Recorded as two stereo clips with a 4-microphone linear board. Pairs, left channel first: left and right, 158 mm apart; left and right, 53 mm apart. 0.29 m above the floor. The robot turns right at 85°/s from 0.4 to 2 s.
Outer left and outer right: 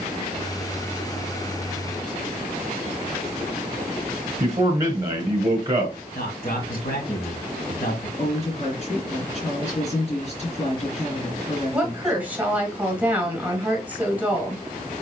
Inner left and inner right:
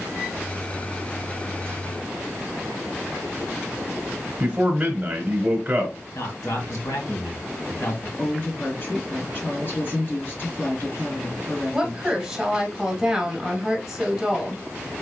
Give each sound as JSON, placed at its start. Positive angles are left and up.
{"t": 4.4, "sound": "a man speaking", "side_deg": -25, "distance_m": 1.2}
{"t": 6.2, "sound": "a man speaking", "side_deg": 70, "distance_m": 2.5}
{"t": 8.2, "sound": "a woman speaking", "side_deg": 45, "distance_m": 3.0}
{"t": 11.7, "sound": "a woman speaking", "side_deg": -10, "distance_m": 1.5}